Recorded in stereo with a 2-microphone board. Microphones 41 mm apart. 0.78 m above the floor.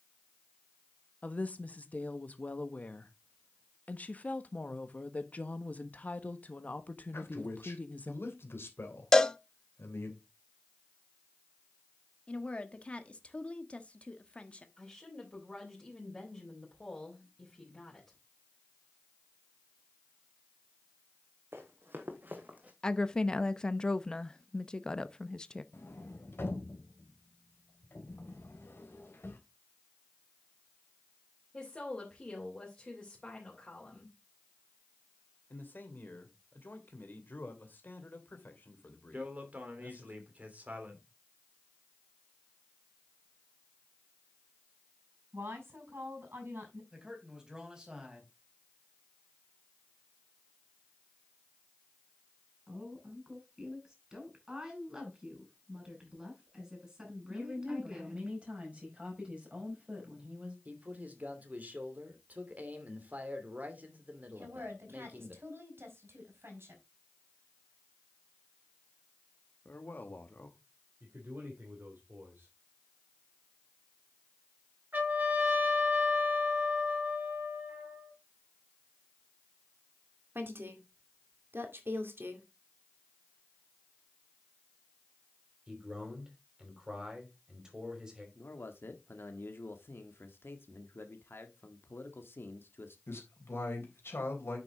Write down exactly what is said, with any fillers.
Of this Missus Dale was well aware, and she felt, moreover, that John was entitled to an opportunity After which, of pleading his own. He lifted the spell, and the... In a word, the cat is totally destitute of friendship. I shouldn't have begrudged even Benjamin the Pole if he'd got it. Agrafena Alexandrovna, Mitya got up from his chair. His sole appeal was to the spinal column. In the same year, a joint committee drew up a standard of perfection for the breed. Joe looked on uneasily but kept silent. Why so called? I do not know. The curtain was drawn aside. Oh, Uncle Felix, don't I love you, muttered Bluff, as if a sudden brilliant idea. You remember how many times he copied his own foot when he was... He put his gun to his shoulder, took aim, and fired right into the middle In of a word, the cat is the... totally destitute of friendship. Farewell, Otto. You could do anything with those boys. Twenty-two. Dutch veal stew. He groaned and cried and tore his hair. Nor was it an unusual thing for a statesman who had retired from political scenes to a... His blind, childlike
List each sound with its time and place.
1.2 s a woman speaking: 40° left (ahead or behind), 1.2 m
7.1 s a man speaking: 75° left (ahead or behind), 3 m
9.1 s a cowbell: 20° left (ahead or behind), 0.5 m
12.3 s a woman speaking: 30° left (ahead or behind), 1.3 m
14.8 s a woman speaking: 25° left (ahead or behind), 3.5 m
21.5 s running footsteps: 70° right (ahead or behind), 2 m; by 22.7 s 35° right (ahead or behind), 2 m
22.8 s a woman speaking: 20° left (ahead or behind), 0.6 m
25.7 s a sliding door: 75° left (ahead or behind), 2.5 m
31.5 s a woman speaking: 20° left (ahead or behind), 3 m
35.5 s a man speaking: 50° left (ahead or behind), 2.5 m
39.1 s a man speaking: 40° right (ahead or behind), 3 m
45.3 s a woman speaking: 80° right, 6 m
46.9 s a man speaking: 20° right (ahead or behind), 4 m
52.7 s a woman speaking: 20° right (ahead or behind), 5.5 m
57.3 s a woman speaking: 35° right (ahead or behind), 5 m
60.6 s a man speaking: 45° right (ahead or behind), 2.5 m
64.3 s a woman speaking: 80° right, 4 m
69.7 s a man speaking: 45° left (ahead or behind), 1.7 m
71.0 s a man speaking: 70° right (ahead or behind), 2.5 m
74.9 s a trumpet: 45° right (ahead or behind), 5 m
80.3 s a woman speaking: 70° right (ahead or behind), 2.5 m
85.7 s a man speaking: 20° right (ahead or behind), 5 m
88.3 s a man speaking: 65° left (ahead or behind), 1.4 m
93.1 s a man speaking: 80° left, 4 m